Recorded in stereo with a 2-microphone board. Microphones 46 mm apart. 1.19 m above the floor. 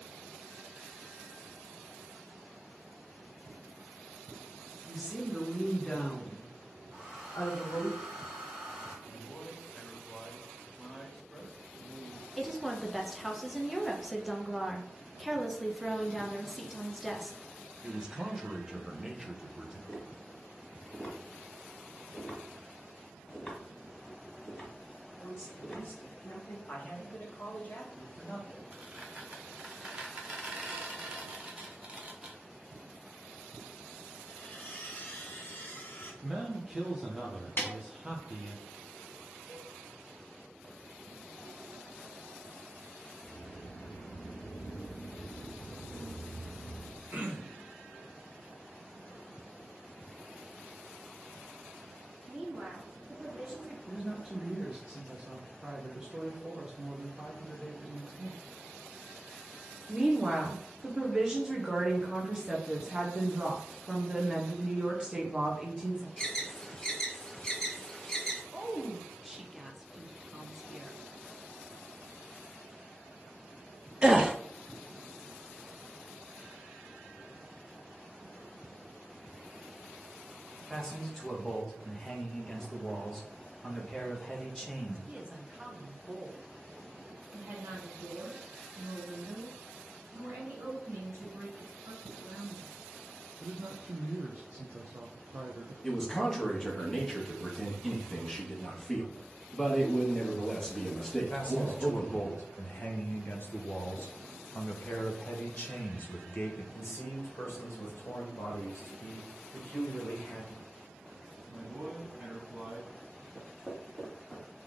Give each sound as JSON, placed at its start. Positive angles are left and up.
{"t": 4.8, "sound": "a woman speaking", "side_deg": -10, "distance_m": 1.2}
{"t": 6.9, "sound": "a hair dryer", "side_deg": -20, "distance_m": 2.0}
{"t": 9.1, "sound": "a man speaking", "side_deg": 15, "distance_m": 1.8}
{"t": 12.4, "sound": "a woman speaking", "side_deg": 0, "distance_m": 0.7}
{"t": 17.8, "sound": "a man speaking", "side_deg": -15, "distance_m": 0.7}
{"t": 19.9, "sound": "tapping", "side_deg": 30, "distance_m": 1.6}
{"t": 25.2, "sound": "a woman speaking", "side_deg": 80, "distance_m": 1.5}
{"t": 26.7, "sound": "a man speaking", "side_deg": 35, "distance_m": 1.5}
{"t": 28.7, "sound": "a squeak", "side_deg": -30, "distance_m": 0.8}
{"t": 34.3, "sound": "cutlery clinking", "side_deg": 45, "distance_m": 0.8}
{"t": 36.2, "sound": "a man speaking", "side_deg": -20, "distance_m": 0.6}
{"t": 37.6, "sound": "a snare drum", "side_deg": 70, "distance_m": 1.7}
{"t": 39.5, "sound": "a cowbell", "side_deg": 40, "distance_m": 0.8}
{"t": 43.2, "sound": "a sliding door", "side_deg": 65, "distance_m": 1.0}
{"t": 47.1, "sound": "throat clearing", "side_deg": -35, "distance_m": 0.8}
{"t": 52.3, "sound": "a woman speaking", "side_deg": -35, "distance_m": 1.8}
{"t": 53.9, "sound": "a man speaking", "side_deg": -15, "distance_m": 1.0}
{"t": 59.9, "sound": "a woman speaking", "side_deg": -15, "distance_m": 0.7}
{"t": 66.2, "sound": "an alarm", "side_deg": 15, "distance_m": 1.0}
{"t": 68.5, "sound": "a woman speaking", "side_deg": -10, "distance_m": 0.6}
{"t": 74.0, "sound": "a gasp", "side_deg": -20, "distance_m": 0.5}
{"t": 80.7, "sound": "a man speaking", "side_deg": 15, "distance_m": 1.1}
{"t": 85.1, "sound": "a woman speaking", "side_deg": -30, "distance_m": 0.9}
{"t": 87.3, "sound": "a woman speaking", "side_deg": -75, "distance_m": 2.0}
{"t": 93.4, "sound": "a man speaking", "side_deg": -60, "distance_m": 0.5}
{"t": 95.8, "sound": "a man speaking", "side_deg": 10, "distance_m": 1.1}
{"t": 101.3, "sound": "a man speaking", "side_deg": 45, "distance_m": 0.9}
{"t": 106.7, "sound": "a man speaking", "side_deg": 85, "distance_m": 1.3}
{"t": 111.5, "sound": "a man speaking", "side_deg": -20, "distance_m": 2.5}
{"t": 113.3, "sound": "footsteps", "side_deg": 5, "distance_m": 1.5}